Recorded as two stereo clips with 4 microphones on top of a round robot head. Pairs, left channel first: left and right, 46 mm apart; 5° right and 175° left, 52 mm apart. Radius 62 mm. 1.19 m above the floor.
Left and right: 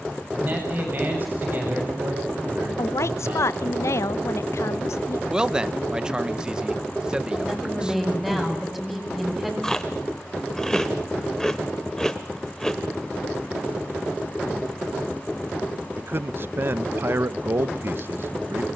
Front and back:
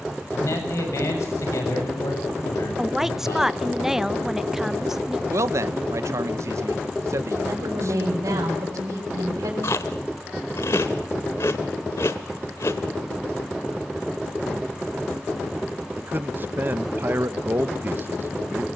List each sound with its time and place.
0.3 s a man speaking: 35° right, 7 m
2.8 s a woman speaking: 95° left, 1.0 m
5.3 s a man speaking: 160° right, 1.1 m
7.5 s a woman speaking: 175° right, 6.5 m
9.6 s chewing: 10° left, 1.0 m
16.0 s a man speaking: 130° right, 0.9 m